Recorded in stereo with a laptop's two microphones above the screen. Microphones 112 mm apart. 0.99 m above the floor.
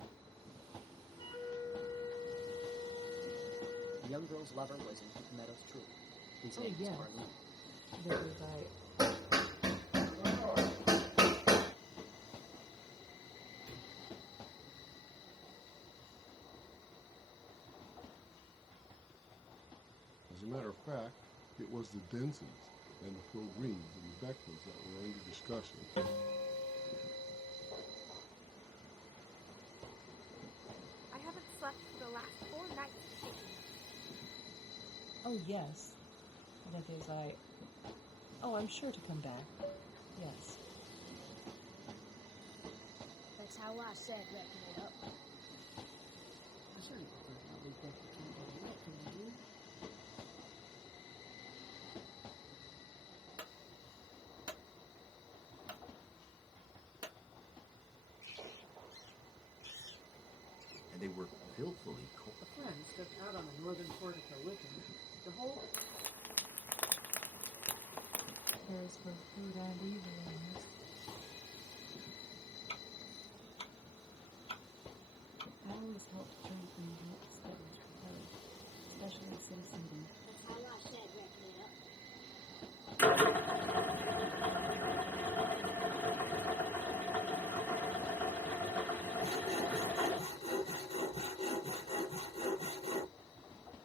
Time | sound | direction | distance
1.2 | a flute | 40° left (ahead or behind) | 2.5 m
4.0 | a man speaking | 40° right (ahead or behind) | 0.5 m
6.6 | a woman speaking | 40° right (ahead or behind) | 0.9 m
8.1 | hammering | 35° right (ahead or behind) | 0.9 m
13.7 | an explosion | 45° right (ahead or behind) | 2 m
20.3 | a man speaking | 5° right (ahead or behind) | 0.7 m
26.0 | a guitar | 75° left (ahead or behind) | 2 m
31.1 | a woman speaking | 15° right (ahead or behind) | 0.6 m
35.2 | a woman speaking | 65° left (ahead or behind) | 0.9 m
39.6 | dishes clattering | 70° left (ahead or behind) | 0.7 m
43.4 | a woman speaking | 30° right (ahead or behind) | 0.7 m
46.8 | a man speaking | 40° right (ahead or behind) | 0.7 m
53.4 | a clunk | 40° right (ahead or behind) | 1.7 m
58.2 | a bird | 30° left (ahead or behind) | 1.6 m
60.9 | a man speaking | 5° right (ahead or behind) | 0.7 m
62.4 | a man speaking | 40° right (ahead or behind) | 0.9 m
65.7 | frying | 15° left (ahead or behind) | 0.6 m
68.7 | a woman speaking | 50° left (ahead or behind) | 1.1 m
72.7 | ticking | 65° left (ahead or behind) | 1.3 m
75.6 | a woman speaking | 60° right (ahead or behind) | 1.3 m
80.2 | a woman speaking | 45° left (ahead or behind) | 2.5 m
83.0 | a drill | 15° left (ahead or behind) | 1.6 m
89.2 | sawing | 65° left (ahead or behind) | 2.5 m